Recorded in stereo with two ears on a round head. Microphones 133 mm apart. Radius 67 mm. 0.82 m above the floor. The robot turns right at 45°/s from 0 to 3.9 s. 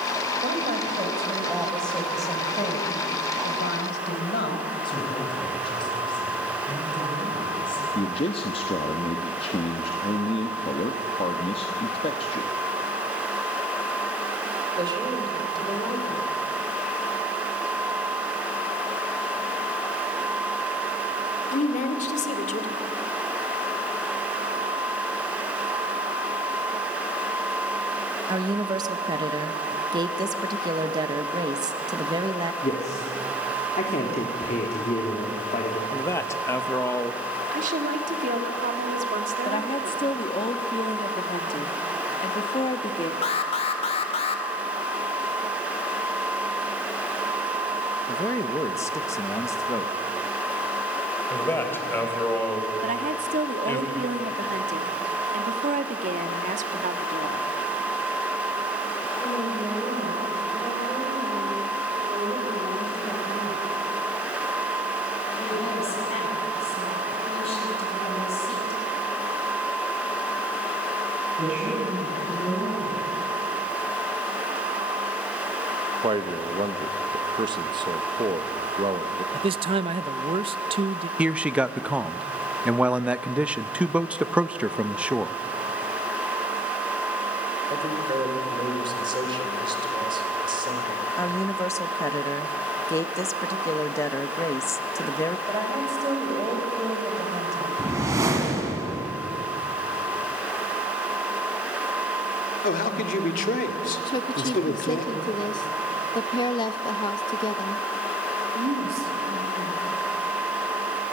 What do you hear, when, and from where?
0.4 s a woman speaking: 60° right, 4 m; by 4.7 s 100° left, 4 m
4.8 s a man speaking: 35° left (ahead or behind), 6 m
8.0 s a man speaking: 40° left (ahead or behind), 1.2 m
14.8 s a woman speaking: 30° right (ahead or behind), 3.5 m
21.5 s a woman speaking: 55° left (ahead or behind), 2 m
28.3 s a woman speaking: 25° right (ahead or behind), 0.9 m
32.6 s a man speaking: 45° left (ahead or behind), 2 m
35.9 s a man speaking: 20° left (ahead or behind), 1.0 m
37.5 s a woman speaking: 60° right (ahead or behind), 2.5 m
39.5 s a woman speaking: 35° left (ahead or behind), 1.2 m
43.2 s an alarm: 40° left (ahead or behind), 2 m
48.1 s a man speaking: 20° left (ahead or behind), 1.0 m
51.3 s a man speaking: 15° left (ahead or behind), 3 m
52.8 s a woman speaking: 55° right (ahead or behind), 1.3 m
59.2 s a woman speaking: 20° right (ahead or behind), 4.5 m
65.4 s a woman speaking: 45° left (ahead or behind), 8.5 m
71.4 s a woman speaking: 45° right (ahead or behind), 5.5 m
76.0 s a man speaking: 30° right (ahead or behind), 1.0 m
79.3 s a man speaking: 35° right (ahead or behind), 0.5 m
81.2 s a man speaking: 10° right (ahead or behind), 0.5 m
87.7 s a man speaking: 35° right (ahead or behind), 3.5 m
91.2 s a woman speaking: 20° left (ahead or behind), 0.7 m
95.5 s a woman speaking: 25° right (ahead or behind), 4.5 m
97.8 s a whoosh: 20° right (ahead or behind), 2.5 m
102.6 s a man speaking: 60° left (ahead or behind), 2 m
104.0 s a woman speaking: 30° left (ahead or behind), 1.0 m
108.5 s a woman speaking: 70° right (ahead or behind), 3 m